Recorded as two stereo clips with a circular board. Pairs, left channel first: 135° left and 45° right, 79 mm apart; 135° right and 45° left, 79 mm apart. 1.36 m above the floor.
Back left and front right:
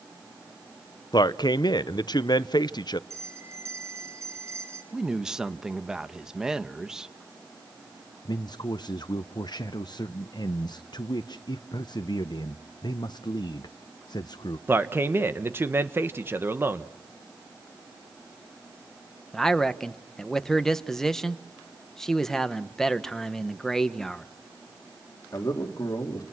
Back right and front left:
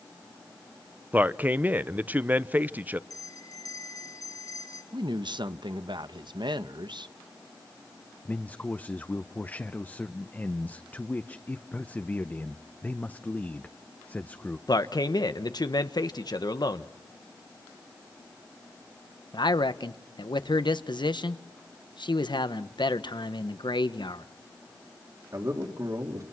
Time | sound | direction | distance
1.1 | a man speaking | 115° left | 0.8 m
3.1 | a bell | 95° right | 3.5 m
4.9 | a woman speaking | 35° left | 1.1 m
8.2 | a man speaking | 155° left | 0.7 m
14.7 | a man speaking | 105° right | 1.2 m
19.3 | a man speaking | 140° right | 1.3 m
25.3 | a man speaking | 90° left | 3 m